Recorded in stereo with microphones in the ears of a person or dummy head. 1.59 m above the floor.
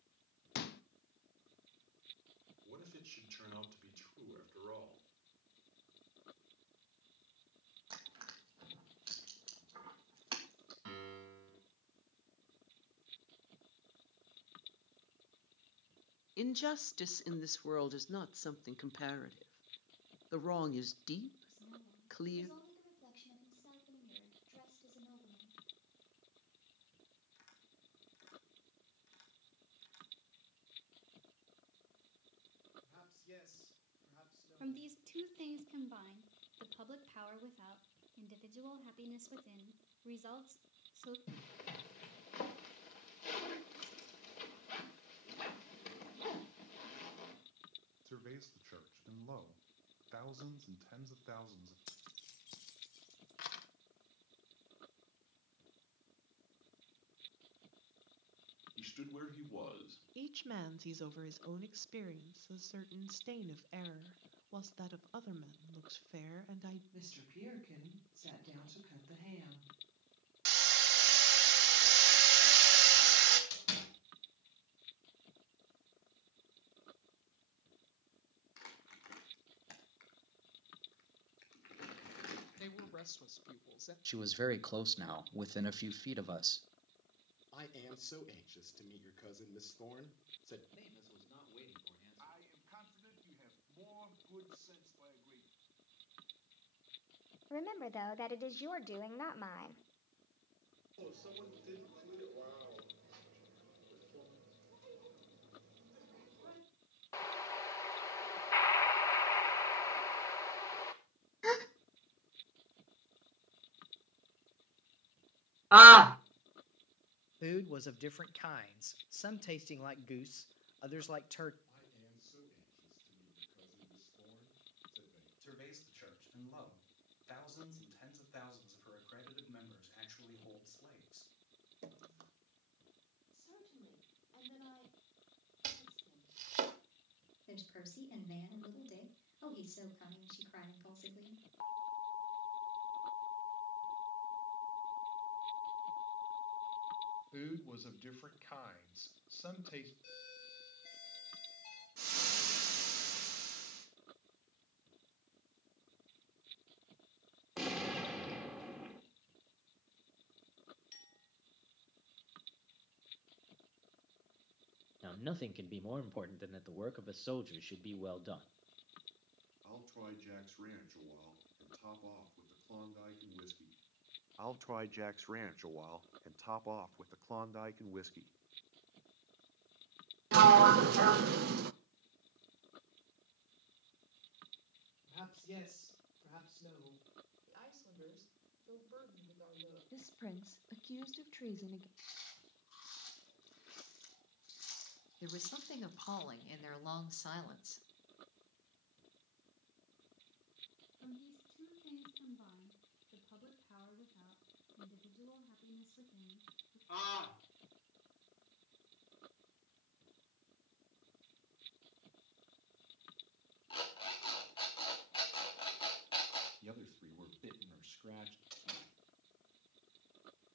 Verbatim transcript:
What if it should turn out to be true after all? Injustice in this world is not something comparative. The wrong is deep, clear. He's only the reflection of himself in a mirror, dressed as a nobleman. Perhaps yes, perhaps no. From these two things combined, the public power without, individual happiness within, results so... Surveys the church, and lo, thousands and tens of thousands of... He stood where he was. Each man sees over his own experience a certain stain of error, whilst that of other men looks fair and I... Mister Pierrekin sat down to cut the ham. They were restless pupils. She was very close now, within a few feet of us. I am so anxious to meet your cousin, Miss Thorne, said Amos was not waiting for an answer. I am confident you have more good sense by agreement. Remember, though, that it is your doing, not mine. Oh, someone didn't tweet it. Wow. Ah! Food was of different kinds, some tasting like goose, others like turkey. I am so anxious to meet your cousin, Miss Thorne, said Betty. Surveys the church, and lo, thousands and tens of thousands of her accredited members actually hold slaves. Certainly. And then I asked him. There's Percy and Van and little Dick. Oh, he's so cunning, she cried impulsively. Food was of different kinds. Some taste... Now, nothing can be more important than that the work of a soldier should be well done. I'll try Jack's Ranch a while and top off with the Klondike and whiskey. I'll try Jack's Ranch a while and top off with the Klondike and whiskey. Perhaps yes, perhaps no. The Icelanders feel burdened with our load. This prince, accused of treason against... There was something appalling in their long silence. From these two things combined, the public power without, individual happiness within... Ah! The other three were bitten or scratched.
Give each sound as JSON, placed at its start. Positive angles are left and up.
{"t": 0.6, "sound": "a pop", "side_deg": 60, "distance_m": 0.7}
{"t": 2.6, "sound": "a man speaking", "side_deg": -55, "distance_m": 5.0}
{"t": 7.9, "sound": "crushing", "side_deg": -25, "distance_m": 2.5}
{"t": 10.8, "sound": "a piano", "side_deg": -70, "distance_m": 4.5}
{"t": 16.4, "sound": "a woman speaking", "side_deg": 65, "distance_m": 0.7}
{"t": 21.5, "sound": "a woman speaking", "side_deg": 65, "distance_m": 9.0}
{"t": 27.4, "sound": "tapping", "side_deg": 70, "distance_m": 5.0}
{"t": 32.8, "sound": "a man speaking", "side_deg": 75, "distance_m": 6.5}
{"t": 34.6, "sound": "a woman speaking", "side_deg": -40, "distance_m": 1.5}
{"t": 41.3, "sound": "a zipper", "side_deg": 50, "distance_m": 3.0}
{"t": 48.0, "sound": "a man speaking", "side_deg": -65, "distance_m": 1.0}
{"t": 51.9, "sound": "keys jangling", "side_deg": 55, "distance_m": 1.0}
{"t": 58.8, "sound": "a man speaking", "side_deg": 80, "distance_m": 4.0}
{"t": 60.1, "sound": "a woman speaking", "side_deg": -60, "distance_m": 0.9}
{"t": 66.9, "sound": "a woman speaking", "side_deg": -40, "distance_m": 4.0}
{"t": 70.5, "sound": "hammering", "side_deg": -60, "distance_m": 2.5}
{"t": 73.5, "sound": "a door slam", "side_deg": 70, "distance_m": 8.0}
{"t": 78.6, "sound": "crumpling", "side_deg": 60, "distance_m": 2.5}
{"t": 82.6, "sound": "a woman speaking", "side_deg": 70, "distance_m": 1.2}
{"t": 84.0, "sound": "a man speaking", "side_deg": -25, "distance_m": 0.8}
{"t": 87.5, "sound": "a man speaking", "side_deg": 20, "distance_m": 2.0}
{"t": 90.7, "sound": "a man speaking", "side_deg": 45, "distance_m": 4.0}
{"t": 92.2, "sound": "a man speaking", "side_deg": -20, "distance_m": 3.0}
{"t": 97.5, "sound": "a woman speaking", "side_deg": 15, "distance_m": 0.8}
{"t": 101.0, "sound": "a microwave", "side_deg": -55, "distance_m": 3.0}
{"t": 107.1, "sound": "an explosion", "side_deg": 20, "distance_m": 1.3}
{"t": 111.4, "sound": "a gasp", "side_deg": 5, "distance_m": 1.3}
{"t": 115.7, "sound": "a scream", "side_deg": -10, "distance_m": 0.6}
{"t": 117.4, "sound": "a man speaking", "side_deg": 40, "distance_m": 0.7}
{"t": 121.7, "sound": "a man speaking", "side_deg": 65, "distance_m": 6.5}
{"t": 125.4, "sound": "a man speaking", "side_deg": 85, "distance_m": 8.0}
{"t": 131.8, "sound": "dripping", "side_deg": -55, "distance_m": 0.8}
{"t": 133.3, "sound": "a woman speaking", "side_deg": 35, "distance_m": 4.0}
{"t": 135.6, "sound": "chopping", "side_deg": -45, "distance_m": 1.7}
{"t": 137.5, "sound": "a woman speaking", "side_deg": 55, "distance_m": 5.5}
{"t": 141.6, "sound": "an alarm", "side_deg": 55, "distance_m": 1.9}
{"t": 147.3, "sound": "a man speaking", "side_deg": 10, "distance_m": 2.0}
{"t": 150.0, "sound": "a doorbell", "side_deg": 50, "distance_m": 8.5}
{"t": 152.0, "sound": "frying", "side_deg": -55, "distance_m": 4.0}
{"t": 157.6, "sound": "an explosion", "side_deg": 0, "distance_m": 1.7}
{"t": 160.9, "sound": "a clink", "side_deg": 45, "distance_m": 6.5}
{"t": 165.0, "sound": "a man speaking", "side_deg": -5, "distance_m": 0.8}
{"t": 169.6, "sound": "a man speaking", "side_deg": -60, "distance_m": 4.0}
{"t": 174.4, "sound": "a man speaking", "side_deg": -20, "distance_m": 0.6}
{"t": 180.3, "sound": "a sliding door", "side_deg": -55, "distance_m": 0.5}
{"t": 185.1, "sound": "a man speaking", "side_deg": 40, "distance_m": 5.5}
{"t": 187.5, "sound": "a woman speaking", "side_deg": -55, "distance_m": 5.0}
{"t": 189.9, "sound": "a woman speaking", "side_deg": 15, "distance_m": 1.3}
{"t": 192.0, "sound": "chewing", "side_deg": 75, "distance_m": 7.5}
{"t": 195.2, "sound": "a woman speaking", "side_deg": 75, "distance_m": 1.4}
{"t": 201.0, "sound": "a woman speaking", "side_deg": 65, "distance_m": 2.5}
{"t": 206.9, "sound": "a scream", "side_deg": 65, "distance_m": 3.0}
{"t": 213.7, "sound": "an alarm clock", "side_deg": 30, "distance_m": 2.5}
{"t": 216.6, "sound": "a man speaking", "side_deg": -40, "distance_m": 2.0}
{"t": 218.5, "sound": "a door slam", "side_deg": 0, "distance_m": 6.5}